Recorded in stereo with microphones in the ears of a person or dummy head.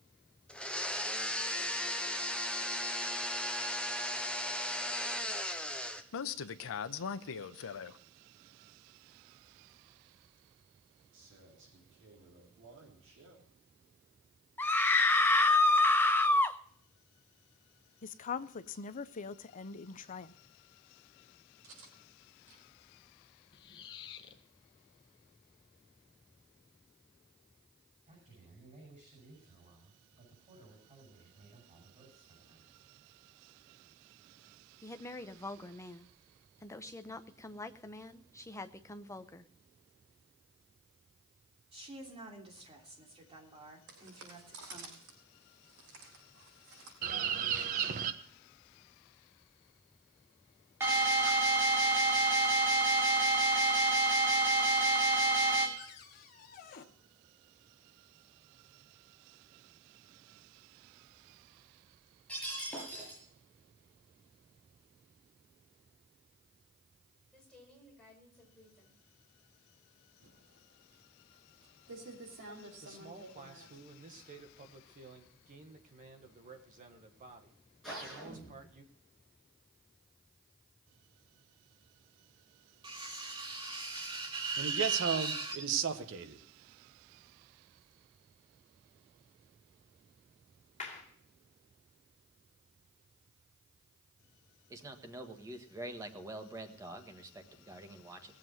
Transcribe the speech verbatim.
Most of the cards like the old fellow. Says he came in a flying ship. His conflicts never fail to end in triumph. After dinner, you may wish to leave for a while, but the porter will probably have made up all the berths for the night. He had married a vulgar man, and though she had not become like the man, she had become vulgar. She is not in distress, Mister Dunbar, interrupted Clement. This is the sound of the small class who, in this state of public feeling, gain the command of the representative body. For the most part, you... When he gets home, it is suffocated. Is not the noble youth very like a well-bred dog in respect of guarding and watching?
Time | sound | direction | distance
0.5 | a blender | 10° left (ahead or behind) | 0.8 m
6.1 | a man speaking | 75° left (ahead or behind) | 0.9 m
11.1 | a man speaking | 65° right (ahead or behind) | 3.5 m
14.6 | a scream | 15° left (ahead or behind) | 0.9 m
18.0 | a woman speaking | 40° left (ahead or behind) | 0.6 m
21.6 | cutlery clinking | 80° right | 4 m
23.5 | a squeak | 25° left (ahead or behind) | 0.6 m
28.1 | a man speaking | 30° right (ahead or behind) | 8 m
34.8 | a woman speaking | 15° left (ahead or behind) | 0.8 m
41.7 | a woman speaking | 30° right (ahead or behind) | 3 m
43.9 | footsteps | 75° right (ahead or behind) | 5.5 m
47.0 | a bird | 45° right (ahead or behind) | 1.2 m
50.8 | an alarm | 10° right (ahead or behind) | 3 m
55.8 | a cupboard door | 40° left (ahead or behind) | 1.1 m
62.3 | breaking glass | 10° left (ahead or behind) | 7 m
67.3 | a woman speaking | 5° left (ahead or behind) | 5 m
70.2 | typing on a keyboard | 70° right (ahead or behind) | 3.5 m
72.8 | a man speaking | 40° right (ahead or behind) | 1.7 m
77.8 | a whoosh | centre (ahead or behind) | 5.5 m
82.8 | cutlery clinking | 25° right (ahead or behind) | 1.3 m
84.6 | a man speaking | 70° right (ahead or behind) | 1.5 m
90.8 | a clap | 35° left (ahead or behind) | 2.5 m
94.7 | a man speaking | 15° right (ahead or behind) | 1.6 m